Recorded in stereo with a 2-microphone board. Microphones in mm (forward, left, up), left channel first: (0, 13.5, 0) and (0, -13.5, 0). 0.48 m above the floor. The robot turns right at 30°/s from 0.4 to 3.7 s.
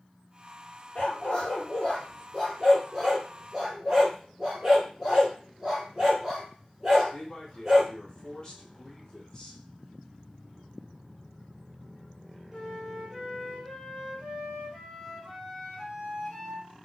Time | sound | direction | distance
0.9 | a dog barking | 60° left (ahead or behind) | 1.4 m
7.1 | a man speaking | 30° left (ahead or behind) | 0.8 m
12.5 | a flute | 25° right (ahead or behind) | 1.3 m